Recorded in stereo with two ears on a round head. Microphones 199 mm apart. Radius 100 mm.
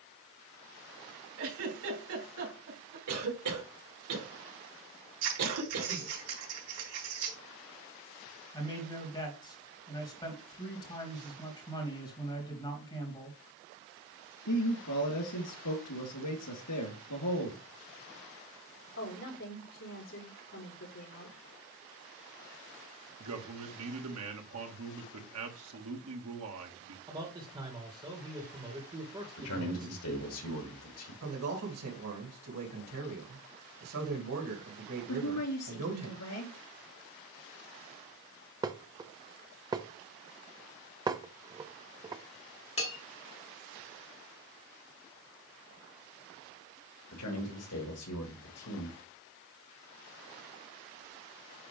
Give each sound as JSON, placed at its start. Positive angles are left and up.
{"t": 1.4, "sound": "a giggle", "side_deg": -70, "distance_m": 3.5}
{"t": 3.1, "sound": "a cough", "side_deg": -85, "distance_m": 2.5}
{"t": 5.2, "sound": "scissors", "side_deg": -65, "distance_m": 4.0}
{"t": 8.5, "sound": "a man speaking", "side_deg": 20, "distance_m": 2.5}
{"t": 14.5, "sound": "a man speaking", "side_deg": 85, "distance_m": 3.0}
{"t": 19.0, "sound": "a woman speaking", "side_deg": 60, "distance_m": 3.0}
{"t": 23.2, "sound": "a man speaking", "side_deg": -75, "distance_m": 2.0}
{"t": 27.1, "sound": "a man speaking", "side_deg": -25, "distance_m": 2.5}
{"t": 29.4, "sound": "a man speaking", "side_deg": 75, "distance_m": 3.0}
{"t": 31.2, "sound": "a man speaking", "side_deg": -85, "distance_m": 2.5}
{"t": 35.1, "sound": "a woman speaking", "side_deg": 80, "distance_m": 2.5}
{"t": 38.6, "sound": "dishes clattering", "side_deg": -20, "distance_m": 0.6}
{"t": 42.8, "sound": "a bell", "side_deg": 30, "distance_m": 1.4}
{"t": 47.1, "sound": "a man speaking", "side_deg": 75, "distance_m": 2.0}